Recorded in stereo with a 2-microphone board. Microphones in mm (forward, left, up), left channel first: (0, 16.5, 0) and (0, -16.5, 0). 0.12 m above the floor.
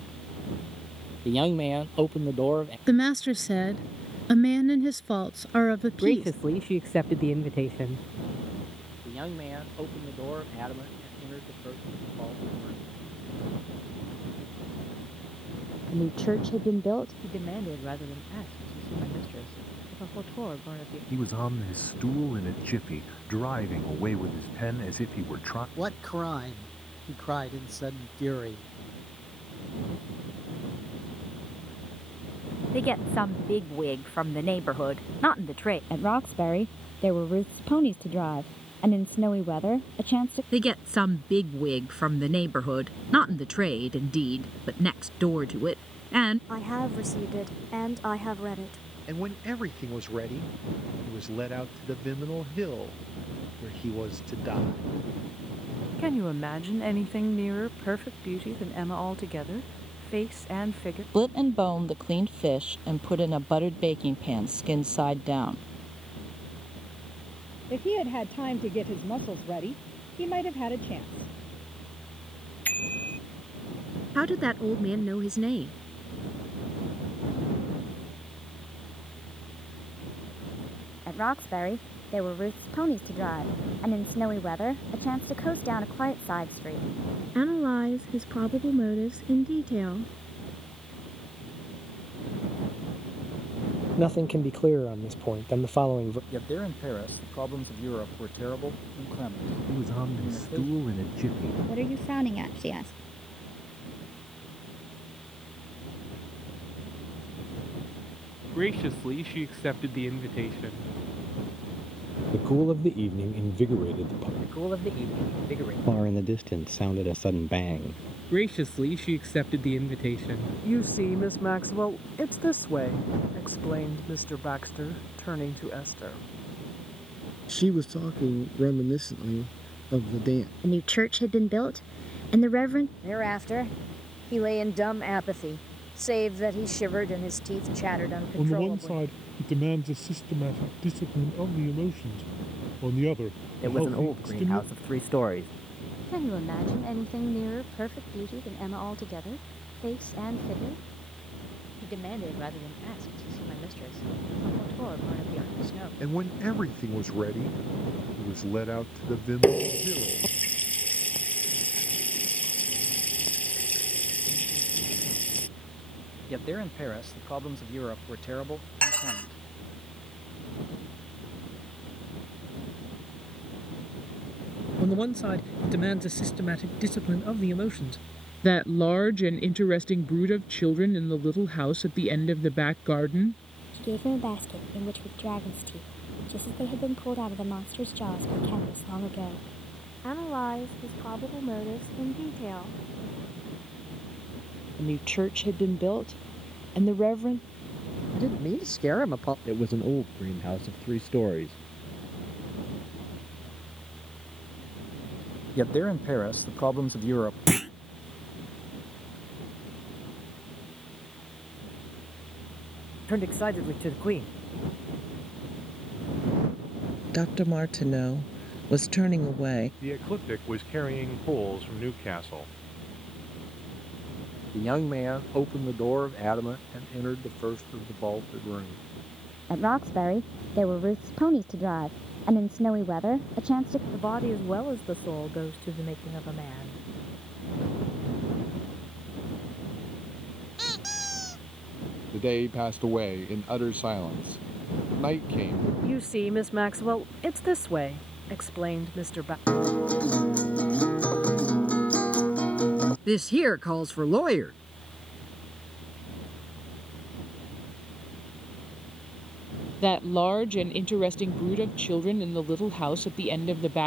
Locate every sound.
1.2 s a man speaking: centre (ahead or behind)
2.9 s a woman speaking: 5° left (ahead or behind)
6.0 s a man speaking: 20° left (ahead or behind)
9.1 s a man speaking: 40° right (ahead or behind)
15.9 s a woman speaking: 20° left (ahead or behind)
17.2 s a woman speaking: 40° left (ahead or behind)
21.1 s a man speaking: 50° left (ahead or behind)
25.8 s a man speaking: centre (ahead or behind)
32.7 s a woman speaking: 65° left (ahead or behind)
35.9 s a woman speaking: 65° left (ahead or behind)
40.5 s a woman speaking: 25° right (ahead or behind)
46.5 s a woman speaking: 5° right (ahead or behind)
49.1 s a man speaking: 20° right (ahead or behind)
56.0 s a woman speaking: centre (ahead or behind)
61.1 s a woman speaking: 30° right (ahead or behind)
67.7 s a woman speaking: 55° left (ahead or behind)
72.7 s a bicycle bell: 80° left
74.2 s a woman speaking: 25° right (ahead or behind)
81.1 s a woman speaking: 70° left (ahead or behind)
87.3 s a woman speaking: 35° right (ahead or behind)
94.0 s a man speaking: 15° left (ahead or behind)
96.3 s a man speaking: 75° left (ahead or behind)
99.7 s a man speaking: 20° right (ahead or behind)
101.7 s a woman speaking: 20° left (ahead or behind)
108.5 s a man speaking: 10° left (ahead or behind)
112.3 s a man speaking: 5° left (ahead or behind)
114.4 s a man speaking: 45° left (ahead or behind)
115.9 s a man speaking: 40° left (ahead or behind)
118.3 s a man speaking: 20° left (ahead or behind)
120.6 s a woman speaking: 75° left (ahead or behind)
127.5 s a man speaking: 15° left (ahead or behind)
130.6 s a woman speaking: 35° left (ahead or behind)
133.0 s a woman speaking: 15° left (ahead or behind)
138.4 s a man speaking: 10° right (ahead or behind)
143.6 s a man speaking: 80° left
146.1 s a woman speaking: 45° left (ahead or behind)
151.8 s a woman speaking: 20° left (ahead or behind)
156.0 s a man speaking: 40° left (ahead or behind)
159.4 s a running tap: 55° left (ahead or behind)
166.3 s a man speaking: 20° left (ahead or behind)
168.8 s dishes clattering: 45° left (ahead or behind)
174.8 s a man speaking: 25° left (ahead or behind)
178.4 s a woman speaking: 35° left (ahead or behind)
183.7 s a woman speaking: 70° left (ahead or behind)
190.0 s a woman speaking: 45° left (ahead or behind)
194.8 s a woman speaking: 30° left (ahead or behind)
198.2 s a man speaking: 30° left (ahead or behind)
199.4 s a man speaking: 35° left (ahead or behind)
205.6 s a man speaking: 65° left (ahead or behind)
207.5 s a clunk: 5° right (ahead or behind)
213.1 s a man speaking: 70° left (ahead or behind)
217.1 s a woman speaking: 25° left (ahead or behind)
219.8 s a man speaking: 30° left (ahead or behind)
224.5 s a man speaking: 25° left (ahead or behind)
229.5 s a woman speaking: 30° right (ahead or behind)
233.9 s a woman speaking: 65° left (ahead or behind)
240.6 s a squeak: centre (ahead or behind)
242.1 s a man speaking: 50° right (ahead or behind)
245.8 s a woman speaking: 20° right (ahead or behind)
249.5 s a guitar: 50° left (ahead or behind)
253.1 s a woman speaking: 10° right (ahead or behind)
259.8 s a woman speaking: 40° left (ahead or behind)